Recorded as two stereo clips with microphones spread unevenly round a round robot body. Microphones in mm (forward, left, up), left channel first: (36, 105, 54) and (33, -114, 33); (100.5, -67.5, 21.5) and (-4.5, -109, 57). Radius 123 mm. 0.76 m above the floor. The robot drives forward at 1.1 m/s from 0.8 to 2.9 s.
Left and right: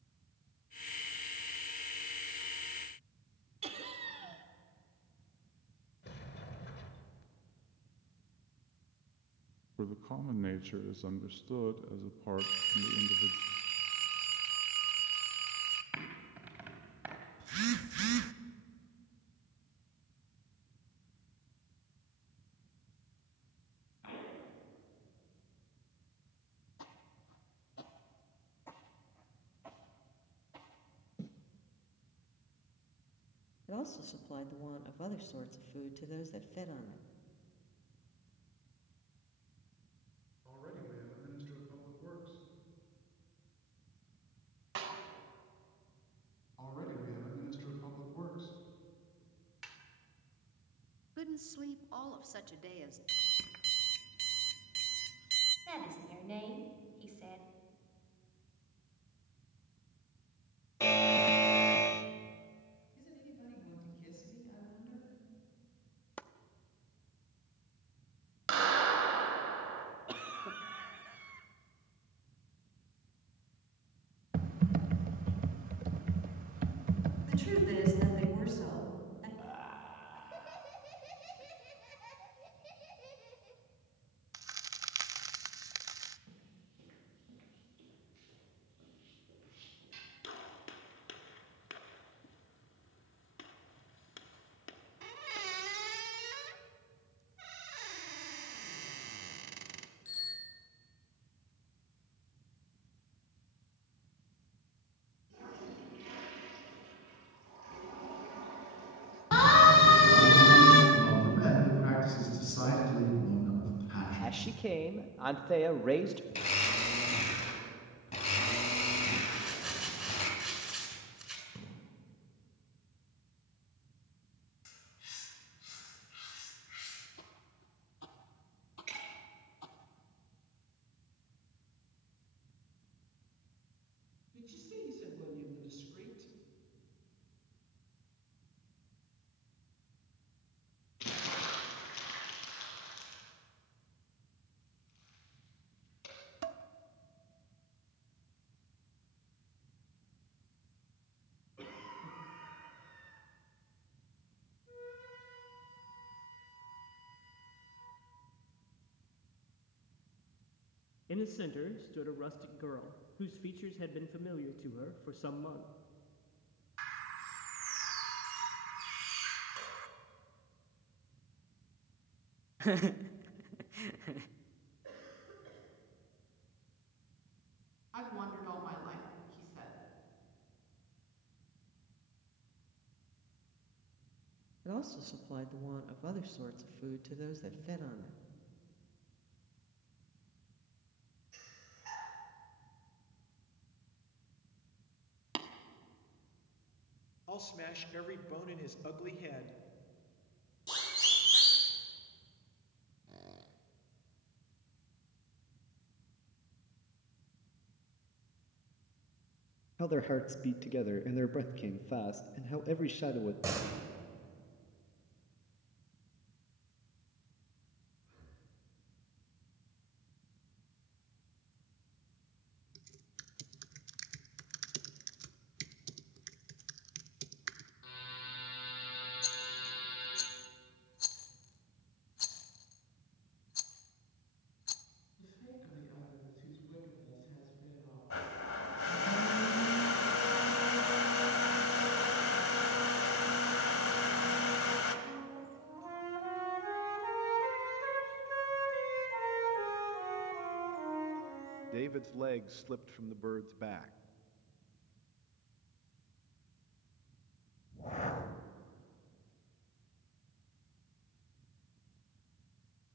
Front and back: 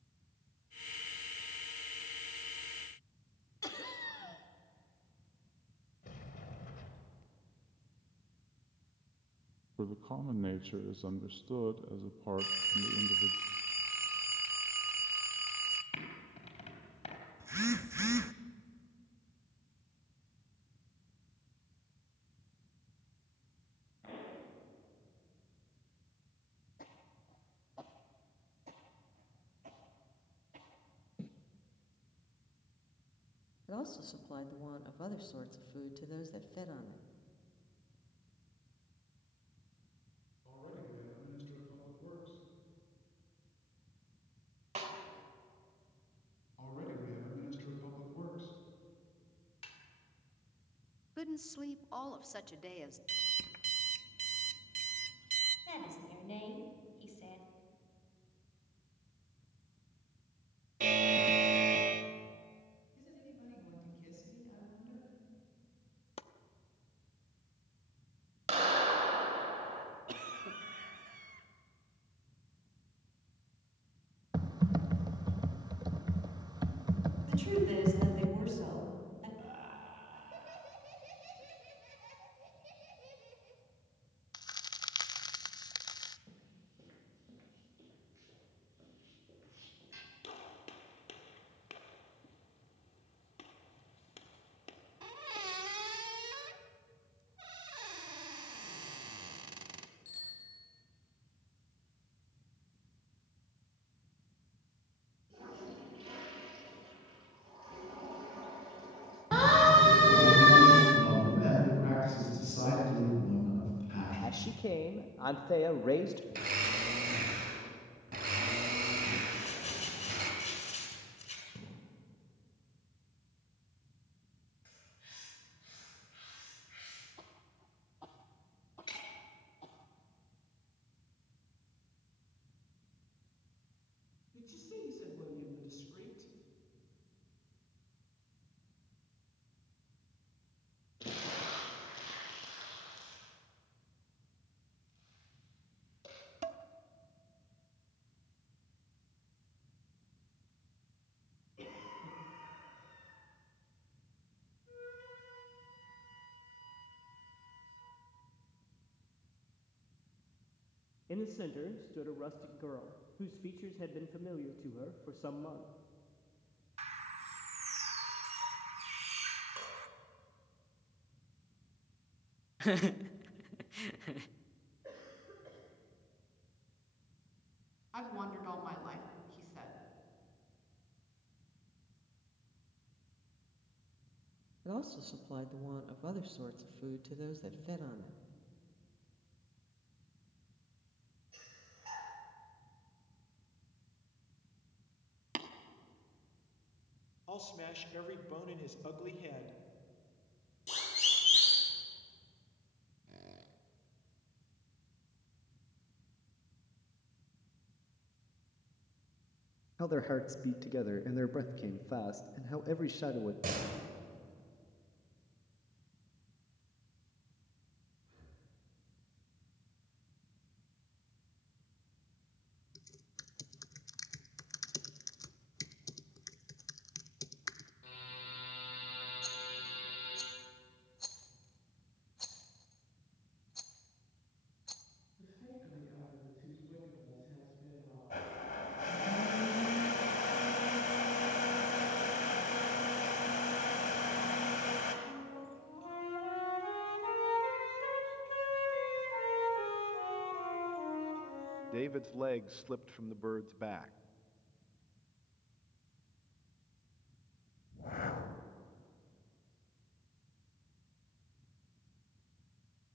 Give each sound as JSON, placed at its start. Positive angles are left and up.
{"t": 3.6, "sound": "laughter", "azimuth_deg": -30, "distance_m": 2.5}
{"t": 6.0, "sound": "a sliding door", "azimuth_deg": 45, "distance_m": 1.1}
{"t": 9.8, "sound": "a man speaking", "azimuth_deg": -105, "distance_m": 0.6}
{"t": 12.4, "sound": "a phone ringing", "azimuth_deg": -90, "distance_m": 1.5}
{"t": 15.9, "sound": "typing on a keyboard", "azimuth_deg": -10, "distance_m": 3.5}
{"t": 17.4, "sound": "a phone buzzing", "azimuth_deg": -85, "distance_m": 0.8}
{"t": 24.0, "sound": "a pop", "azimuth_deg": 95, "distance_m": 5.5}
{"t": 26.8, "sound": "footsteps", "azimuth_deg": 75, "distance_m": 1.5}
{"t": 31.2, "sound": "footsteps", "azimuth_deg": 135, "distance_m": 0.7}
{"t": 33.7, "sound": "a woman speaking", "azimuth_deg": 30, "distance_m": 1.2}
{"t": 40.5, "sound": "a man speaking", "azimuth_deg": -5, "distance_m": 9.0}
{"t": 44.8, "sound": "a snare drum", "azimuth_deg": -130, "distance_m": 4.5}
{"t": 46.6, "sound": "a man speaking", "azimuth_deg": 15, "distance_m": 7.0}
{"t": 49.6, "sound": "a snare drum", "azimuth_deg": -5, "distance_m": 3.5}
{"t": 51.2, "sound": "a woman speaking", "azimuth_deg": -60, "distance_m": 1.4}
{"t": 53.1, "sound": "an alarm clock", "azimuth_deg": -140, "distance_m": 0.8}
{"t": 55.7, "sound": "a woman speaking", "azimuth_deg": -5, "distance_m": 5.0}
{"t": 60.8, "sound": "a buzzer", "azimuth_deg": 170, "distance_m": 1.0}
{"t": 63.0, "sound": "a woman speaking", "azimuth_deg": 35, "distance_m": 7.5}
{"t": 66.2, "sound": "chopping", "azimuth_deg": 5, "distance_m": 0.8}
{"t": 68.5, "sound": "a clap", "azimuth_deg": -130, "distance_m": 4.0}
{"t": 70.1, "sound": "a cough", "azimuth_deg": -170, "distance_m": 1.8}
{"t": 74.3, "sound": "typing on a keyboard", "azimuth_deg": -95, "distance_m": 1.2}
{"t": 77.3, "sound": "a woman speaking", "azimuth_deg": -135, "distance_m": 7.0}
{"t": 79.4, "sound": "laughter", "azimuth_deg": -175, "distance_m": 1.5}
{"t": 84.3, "sound": "a crack", "azimuth_deg": -20, "distance_m": 0.7}
{"t": 86.3, "sound": "footsteps", "azimuth_deg": -100, "distance_m": 7.0}
{"t": 90.2, "sound": "a gunshot", "azimuth_deg": 55, "distance_m": 1.4}
{"t": 95.0, "sound": "a squeak", "azimuth_deg": -145, "distance_m": 1.0}
{"t": 100.0, "sound": "a bicycle bell", "azimuth_deg": 60, "distance_m": 9.5}
{"t": 105.3, "sound": "a toilet flushing", "azimuth_deg": -115, "distance_m": 10.0}
{"t": 109.3, "sound": "a siren", "azimuth_deg": 110, "distance_m": 3.0}
{"t": 110.9, "sound": "a man speaking", "azimuth_deg": 60, "distance_m": 9.0}
{"t": 114.2, "sound": "a man speaking", "azimuth_deg": -5, "distance_m": 1.1}
{"t": 116.3, "sound": "a blender", "azimuth_deg": 155, "distance_m": 2.5}
{"t": 119.3, "sound": "crumpling", "azimuth_deg": -5, "distance_m": 9.0}
{"t": 124.7, "sound": "a bird", "azimuth_deg": 100, "distance_m": 3.0}
{"t": 127.2, "sound": "footsteps", "azimuth_deg": 140, "distance_m": 1.7}
{"t": 128.9, "sound": "breaking glass", "azimuth_deg": -30, "distance_m": 9.0}
{"t": 134.3, "sound": "a woman speaking", "azimuth_deg": -45, "distance_m": 9.0}
{"t": 141.0, "sound": "crumpling", "azimuth_deg": 90, "distance_m": 6.0}
{"t": 146.4, "sound": "dishes clattering", "azimuth_deg": -135, "distance_m": 1.0}
{"t": 151.6, "sound": "a cough", "azimuth_deg": 10, "distance_m": 8.5}
{"t": 154.7, "sound": "a flute", "azimuth_deg": 30, "distance_m": 9.5}
{"t": 161.1, "sound": "a man speaking", "azimuth_deg": 70, "distance_m": 0.7}
{"t": 166.8, "sound": "a bird", "azimuth_deg": -135, "distance_m": 0.9}
{"t": 169.6, "sound": "dishes clattering", "azimuth_deg": -85, "distance_m": 6.5}
{"t": 172.6, "sound": "laughter", "azimuth_deg": -30, "distance_m": 0.6}
{"t": 174.8, "sound": "a cough", "azimuth_deg": -100, "distance_m": 4.0}
{"t": 177.9, "sound": "a woman speaking", "azimuth_deg": -70, "distance_m": 7.0}
{"t": 184.7, "sound": "a woman speaking", "azimuth_deg": -120, "distance_m": 1.2}
{"t": 191.3, "sound": "breathing", "azimuth_deg": -120, "distance_m": 8.0}
{"t": 195.3, "sound": "tapping", "azimuth_deg": -155, "distance_m": 1.2}
{"t": 197.3, "sound": "a man speaking", "azimuth_deg": 40, "distance_m": 1.8}
{"t": 200.7, "sound": "a siren", "azimuth_deg": 20, "distance_m": 7.5}
{"t": 203.1, "sound": "a squeak", "azimuth_deg": -165, "distance_m": 0.8}
{"t": 209.8, "sound": "a man speaking", "azimuth_deg": 35, "distance_m": 0.8}
{"t": 213.4, "sound": "a door slam", "azimuth_deg": -170, "distance_m": 2.5}
{"t": 218.0, "sound": "breathing", "azimuth_deg": -120, "distance_m": 4.5}
{"t": 222.8, "sound": "typing on a keyboard", "azimuth_deg": -45, "distance_m": 0.7}
{"t": 227.8, "sound": "a buzzer", "azimuth_deg": 60, "distance_m": 7.5}
{"t": 229.2, "sound": "a rattle", "azimuth_deg": 95, "distance_m": 0.6}
{"t": 235.2, "sound": "a woman speaking", "azimuth_deg": 105, "distance_m": 9.0}
{"t": 238.1, "sound": "a blender", "azimuth_deg": 60, "distance_m": 1.7}
{"t": 245.1, "sound": "a flute", "azimuth_deg": -15, "distance_m": 5.0}
{"t": 251.7, "sound": "a man speaking", "azimuth_deg": -65, "distance_m": 0.6}
{"t": 257.7, "sound": "a whoosh", "azimuth_deg": 35, "distance_m": 0.9}